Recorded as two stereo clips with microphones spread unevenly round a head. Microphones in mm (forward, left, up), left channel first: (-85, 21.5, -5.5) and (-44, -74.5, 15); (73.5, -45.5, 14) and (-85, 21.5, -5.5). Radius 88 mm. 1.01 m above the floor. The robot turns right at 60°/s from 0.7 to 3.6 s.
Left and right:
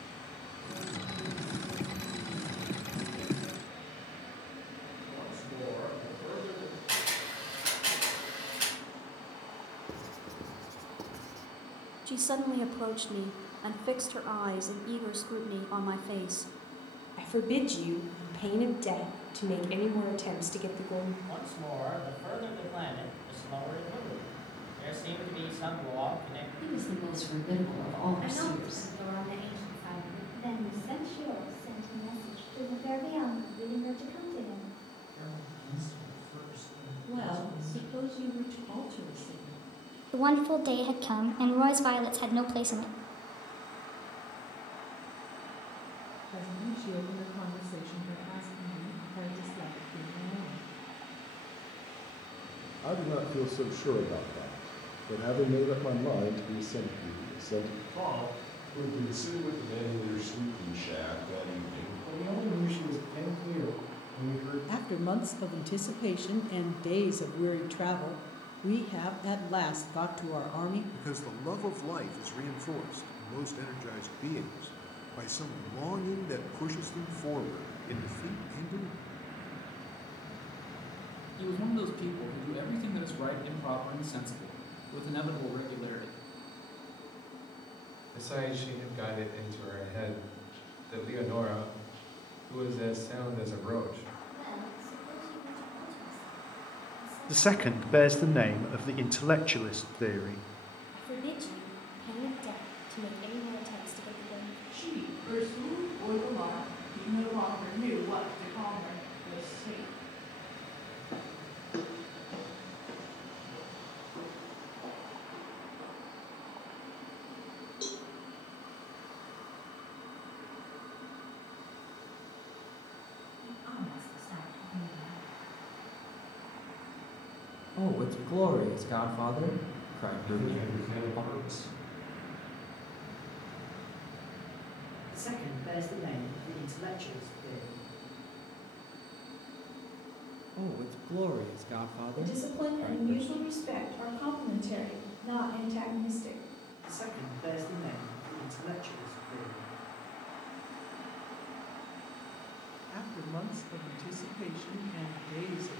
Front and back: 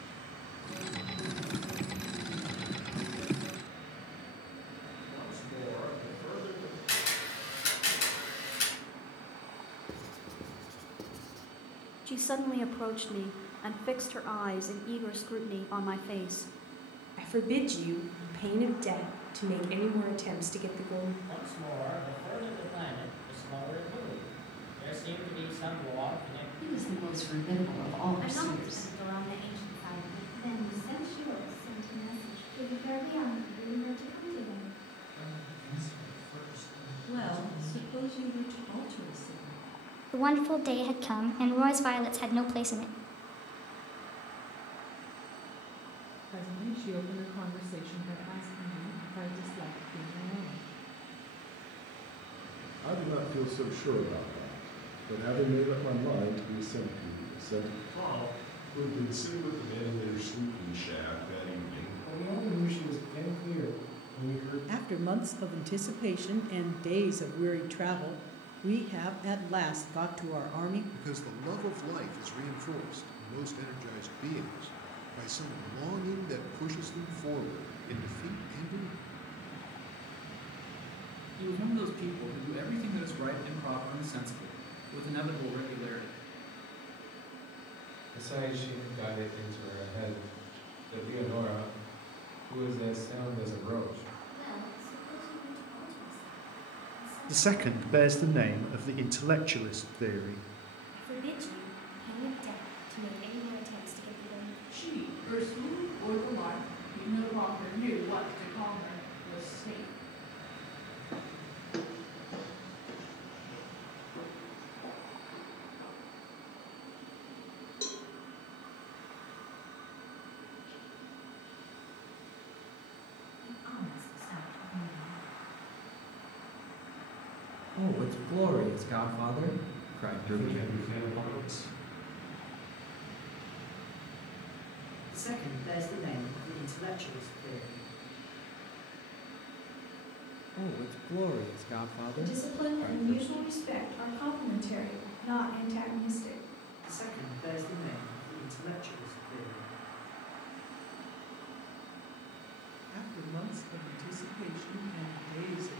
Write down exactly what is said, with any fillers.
She suddenly approached me and fixed her eyes in eager scrutiny on my face. I forbid you, on pain of death, to make any more attempts to get the gold. Once more, the further the planet, the slower it will move. There seemed to be some law connected. He was the most formidable of all our suitors. On the ancient side. Then the sensual sent a message to the very young, bidding her to come to him. Well, suppose you were to alter the signal. The wonderful day had come, and Roy's violets had no place in it. Presently, she opened her conversation by asking me if I disliked being alone. I did not feel so sure about that, but having made up my mind to be a centipede, a centipede Paul, who had been sitting with the men in their sleeping shack that evening, we all knew she was painfully ill when we heard. After months of anticipation and days of weary travel, we have at last got to our army. Because the love of life is reinforced in most energized beings by some longing that pushes them forward in defeat and doom. He was one of those people who do everything that is right and proper and sensible, with inevitable regularity. Besides, she had got it into her head that Leonora, who was as sound as a roach. The second bears the name of the intellectualist theory. I forbid you, pain of death, to make any more attempts to get the gold. She, Ursula, or the lark, no longer knew what to call her, was safe. Oh, it's glorious, Godfather, cried Ruby. The second bears the name of the intellectualist theory. Oh, it's glorious, Godfather. Discipline and mutual respect are complementary, not antagonistic. The second bears the name of the intellectualist theory. After months of anticipation and days of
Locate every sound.
5.1 s a man speaking: 25° right, 3 m
6.9 s a camera shutter: 10° left, 5 m
9.9 s writing: 120° right, 0.9 m
12.1 s a woman speaking: 110° right, 0.6 m
17.2 s a woman speaking: 125° left, 1.1 m
21.3 s a man speaking: 140° right, 3 m
26.6 s a woman speaking: 60° left, 2 m
28.2 s a woman speaking: 50° right, 1.2 m
30.3 s a woman speaking: 10° right, 4.5 m
35.1 s a woman speaking: 25° right, 4 m
37.1 s a woman speaking: 5° left, 1.2 m
40.1 s a woman speaking: 115° right, 0.7 m
46.3 s a woman speaking: 85° left, 0.9 m
52.8 s a man speaking: 160° left, 0.8 m
57.9 s a man speaking: 10° right, 4 m
62.0 s a man speaking: 70° right, 2.5 m
64.7 s a woman speaking: 115° left, 0.7 m
70.9 s a man speaking: 165° left, 0.8 m
77.9 s a cupboard door: 85° left, 0.9 m
81.4 s a man speaking: 130° left, 1.5 m
88.1 s a man speaking: 145° right, 2.5 m
94.3 s a woman speaking: 5° right, 3 m
97.3 s a man speaking: 170° right, 0.6 m
100.9 s a woman speaking: 160° left, 1.4 m
104.7 s a woman speaking: 20° left, 3.5 m
111.1 s footsteps: 120° left, 1.0 m; by 116.0 s 10° right, 2.5 m
117.8 s a cowbell: 50° left, 1.1 m
123.4 s a woman speaking: 15° left, 5 m
127.8 s a man speaking: 145° left, 1.3 m
130.2 s a man speaking: 10° left, 5 m
135.1 s a man speaking: 15° left, 3 m
140.6 s a man speaking: 70° right, 0.6 m
142.2 s a woman speaking: 20° right, 4 m
146.8 s a man speaking: 50° right, 2.5 m
152.9 s a woman speaking: 175° right, 1.2 m